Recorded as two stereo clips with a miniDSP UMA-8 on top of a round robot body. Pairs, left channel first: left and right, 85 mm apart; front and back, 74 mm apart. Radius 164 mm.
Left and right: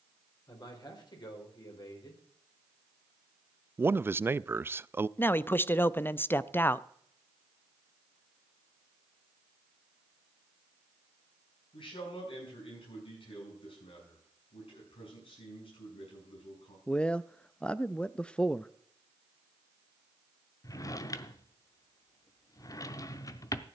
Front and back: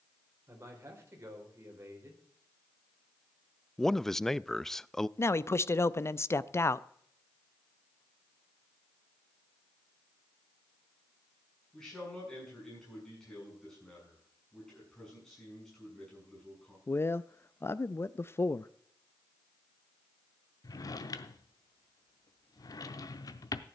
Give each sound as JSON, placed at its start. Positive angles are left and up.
{"t": 0.5, "sound": "a man speaking", "azimuth_deg": 125, "distance_m": 3.5}
{"t": 3.8, "sound": "a man speaking", "azimuth_deg": -80, "distance_m": 0.5}
{"t": 5.2, "sound": "a man speaking", "azimuth_deg": 30, "distance_m": 0.7}
{"t": 11.7, "sound": "a man speaking", "azimuth_deg": 80, "distance_m": 7.0}
{"t": 16.9, "sound": "a man speaking", "azimuth_deg": 20, "distance_m": 0.6}
{"t": 20.6, "sound": "a drawer", "azimuth_deg": 40, "distance_m": 0.6}